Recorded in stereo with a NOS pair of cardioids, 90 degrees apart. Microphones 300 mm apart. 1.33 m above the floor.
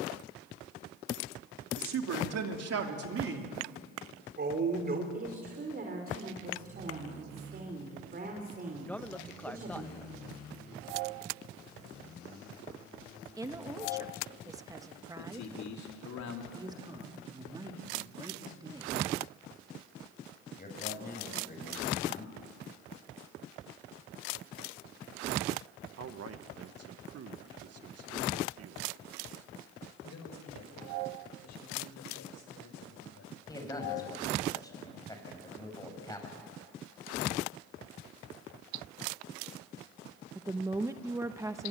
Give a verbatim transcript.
The superintendent shouted to me. Oh no. It is true that our teenager's plan to stain brown stain. Norman looked at Clark thoughtfully. In the orchard, his cousin cried. T Vs around his car. You're going now. How right then to prove this is he had done this work session, affecting the removal of the capital. At the moment you are passing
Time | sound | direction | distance
1.8 | a woman speaking | 65° right | 3 m
5.1 | a woman speaking | 30° right | 4 m
8.8 | a man speaking | 5° left | 1.4 m
13.4 | a woman speaking | 10° right | 1.8 m
15.2 | a man speaking | 65° left | 4 m
16.5 | a man speaking | 15° right | 3 m
20.6 | a man speaking | 30° left | 6.5 m
26.0 | a man speaking | 55° right | 1.7 m
30.0 | a man speaking | 60° left | 6.5 m
33.5 | a man speaking | 10° left | 7 m
40.4 | a woman speaking | 10° right | 0.9 m